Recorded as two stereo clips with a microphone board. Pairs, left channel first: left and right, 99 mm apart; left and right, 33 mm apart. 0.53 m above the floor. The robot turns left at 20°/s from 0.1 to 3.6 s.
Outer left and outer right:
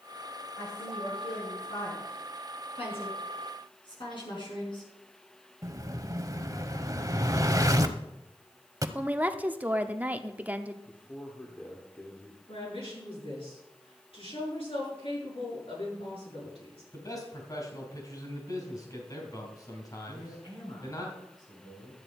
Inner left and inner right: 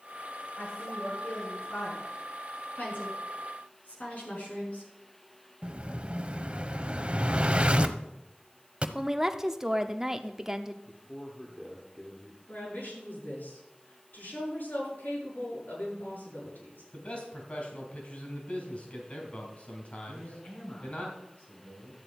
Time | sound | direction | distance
0.6 | a woman speaking | 100° left | 4.5 m
2.8 | a woman speaking | 70° left (ahead or behind) | 5.5 m
5.6 | an explosion | 35° right (ahead or behind) | 0.9 m
8.9 | a woman speaking | 15° right (ahead or behind) | 0.8 m
10.8 | a man speaking | 20° left (ahead or behind) | 1.7 m
12.5 | a woman speaking | 70° left (ahead or behind) | 7 m
16.9 | a man speaking | 35° left (ahead or behind) | 3.5 m
20.1 | a man speaking | 50° left (ahead or behind) | 6.5 m